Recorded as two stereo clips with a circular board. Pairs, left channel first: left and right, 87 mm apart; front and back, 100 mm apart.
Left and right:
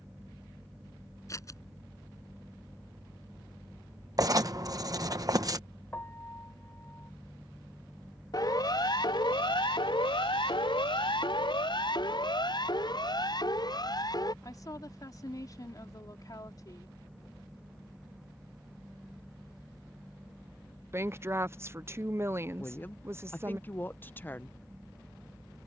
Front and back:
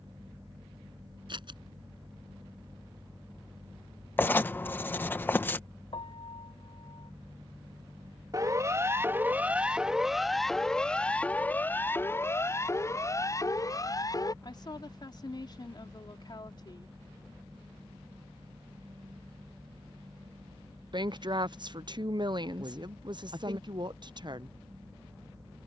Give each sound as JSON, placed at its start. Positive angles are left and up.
{"t": 1.3, "sound": "scissors", "azimuth_deg": 140}
{"t": 4.2, "sound": "writing", "azimuth_deg": -65}
{"t": 5.9, "sound": "a piano", "azimuth_deg": 25}
{"t": 8.3, "sound": "a siren", "azimuth_deg": 125}
{"t": 14.4, "sound": "a woman speaking", "azimuth_deg": 45}
{"t": 20.9, "sound": "a woman speaking", "azimuth_deg": -145}
{"t": 22.6, "sound": "a woman speaking", "azimuth_deg": 150}